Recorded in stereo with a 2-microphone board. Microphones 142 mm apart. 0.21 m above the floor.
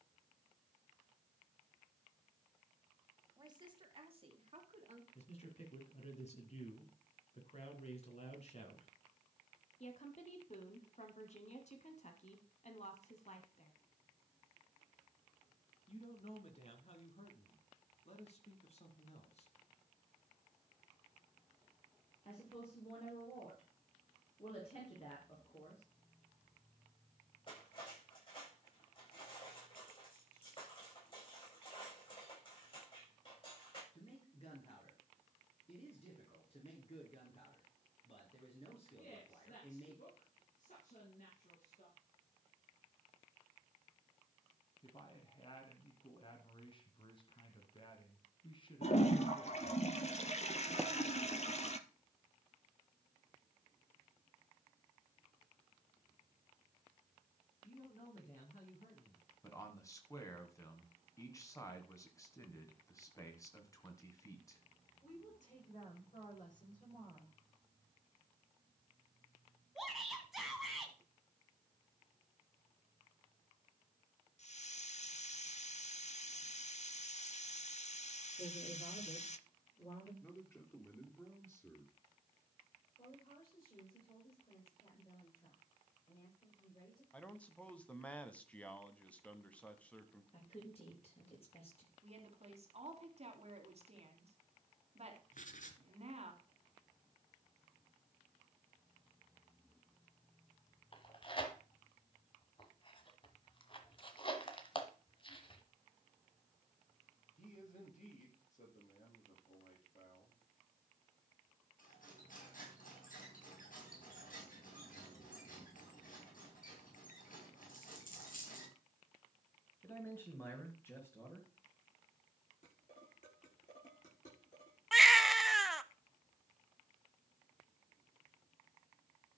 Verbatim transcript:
Why, Sister Elsie, how could Uncle... As Mister Pickwick uttered this adieu, the crowd raised a loud shout. He accompanied Boone from Virginia to Kentucky and lost his life there. You don't know, madame, how you hurt me. Let us speak of something else. I suppose you want a reward. We'll attend to that, of course. To make gunpowder. It is difficult to make good gunpowder, but there is no skill yes, required that's in making... the book. Such unnatural stuff. If I had had an equal admiration for his kind of batting, we should have... You don't know, madame, how you hurt me. But on the square of them, each side was extended the space of twenty feet. We will take them for our lesson tomorrow. What are you doing? Sergei Ivanovich, one of the... Not a gentleman in brown, sir. While he polished his shoes, he told his friends to cat and bell himself, and asked them to be ready to... I don't suppose the maddest geologist under such circumstances... I couldn't eat at its best. We had the place all picked out where it would stand, but now... He is indeed, said the man with a polite bow. Did I mention Myra, Jeff's daughter?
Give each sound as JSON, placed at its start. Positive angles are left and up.
{"t": 3.4, "sound": "a woman speaking", "side_deg": -30, "distance_m": 1.8}
{"t": 5.2, "sound": "a man speaking", "side_deg": 50, "distance_m": 3.0}
{"t": 9.8, "sound": "a woman speaking", "side_deg": 55, "distance_m": 2.0}
{"t": 15.9, "sound": "a man speaking", "side_deg": 50, "distance_m": 2.5}
{"t": 22.2, "sound": "a woman speaking", "side_deg": 45, "distance_m": 3.5}
{"t": 27.5, "sound": "cutlery clinking", "side_deg": 40, "distance_m": 8.0}
{"t": 33.9, "sound": "a man speaking", "side_deg": 45, "distance_m": 3.0}
{"t": 39.0, "sound": "a woman speaking", "side_deg": 65, "distance_m": 4.0}
{"t": 44.8, "sound": "a man speaking", "side_deg": 40, "distance_m": 1.9}
{"t": 48.8, "sound": "a toilet flushing", "side_deg": 55, "distance_m": 0.9}
{"t": 50.8, "sound": "tapping", "side_deg": -15, "distance_m": 0.5}
{"t": 57.6, "sound": "a man speaking", "side_deg": 70, "distance_m": 7.0}
{"t": 59.4, "sound": "a man speaking", "side_deg": 25, "distance_m": 2.0}
{"t": 65.0, "sound": "a woman speaking", "side_deg": 65, "distance_m": 9.0}
{"t": 69.8, "sound": "a shout", "side_deg": 0, "distance_m": 1.6}
{"t": 74.4, "sound": "a hiss", "side_deg": 55, "distance_m": 0.5}
{"t": 78.4, "sound": "a woman speaking", "side_deg": 45, "distance_m": 7.0}
{"t": 80.2, "sound": "a man speaking", "side_deg": 15, "distance_m": 3.0}
{"t": 83.0, "sound": "a woman speaking", "side_deg": 40, "distance_m": 7.0}
{"t": 87.1, "sound": "a man speaking", "side_deg": 10, "distance_m": 1.2}
{"t": 90.3, "sound": "a woman speaking", "side_deg": 45, "distance_m": 6.0}
{"t": 92.0, "sound": "a woman speaking", "side_deg": -50, "distance_m": 2.5}
{"t": 95.3, "sound": "writing", "side_deg": 65, "distance_m": 1.3}
{"t": 100.9, "sound": "tearing paper", "side_deg": 40, "distance_m": 1.4}
{"t": 107.4, "sound": "a man speaking", "side_deg": 65, "distance_m": 5.0}
{"t": 111.8, "sound": "cutlery clinking", "side_deg": 80, "distance_m": 5.0}
{"t": 117.7, "sound": "a dropped coin", "side_deg": 90, "distance_m": 2.5}
{"t": 119.8, "sound": "a man speaking", "side_deg": 15, "distance_m": 3.0}
{"t": 122.6, "sound": "dishes clattering", "side_deg": 60, "distance_m": 7.5}
{"t": 124.9, "sound": "a baby crying", "side_deg": 0, "distance_m": 0.5}